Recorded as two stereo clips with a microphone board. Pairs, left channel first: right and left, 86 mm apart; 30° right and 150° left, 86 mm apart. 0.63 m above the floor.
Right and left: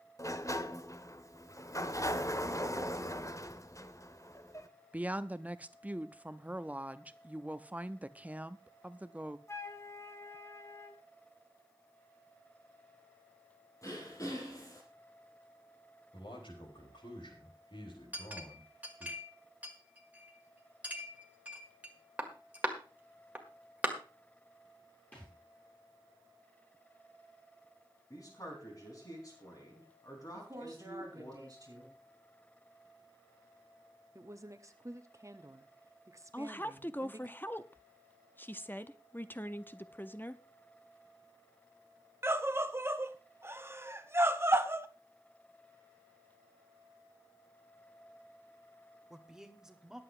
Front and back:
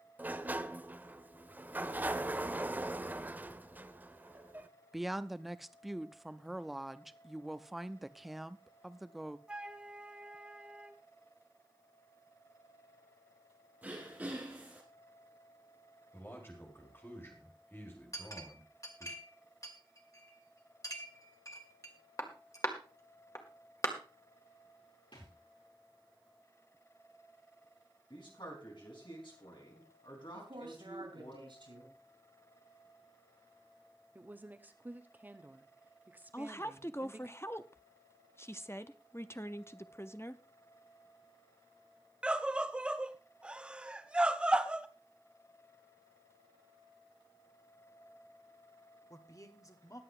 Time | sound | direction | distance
0.2 | a sliding door | 140° right | 0.7 m
4.9 | a woman speaking | 65° left | 0.5 m
9.5 | a flute | 135° right | 1.2 m
13.8 | throat clearing | 140° right | 4 m
16.1 | a man speaking | 90° right | 4 m
18.1 | a clink | 20° left | 1.8 m
25.1 | a thud | 20° right | 6.5 m
28.1 | a man speaking | 45° right | 4.5 m
30.3 | a woman speaking | 140° left | 5 m
34.1 | a woman speaking | 95° left | 1.0 m
36.3 | a woman speaking | 45° right | 0.6 m
42.2 | a scream | 85° left | 0.8 m
49.1 | a man speaking | 10° left | 1.3 m